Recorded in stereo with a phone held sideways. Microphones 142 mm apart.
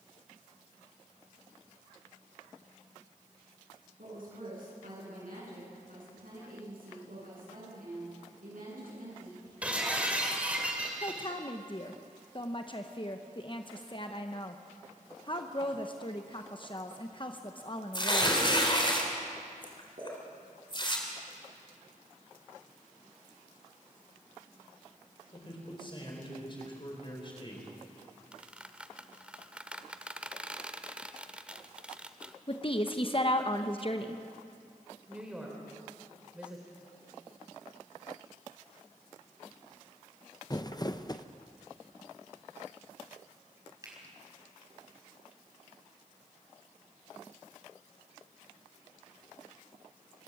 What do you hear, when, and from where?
4.0 s a woman speaking: 80° right, 8.5 m
9.6 s breaking glass: 10° right (ahead or behind), 2.5 m
11.0 s a woman speaking: 35° left (ahead or behind), 0.8 m
17.9 s tearing paper: 35° left (ahead or behind), 3 m
20.0 s a pop: 60° right (ahead or behind), 5 m
25.3 s a man speaking: 35° left (ahead or behind), 4.5 m
28.3 s a squeak: 10° right (ahead or behind), 0.8 m
32.5 s a woman speaking: 40° left (ahead or behind), 0.9 m
35.1 s a woman speaking: 10° right (ahead or behind), 4 m
40.5 s crumpling: 30° left (ahead or behind), 0.6 m
43.8 s a finger snap: 25° right (ahead or behind), 5 m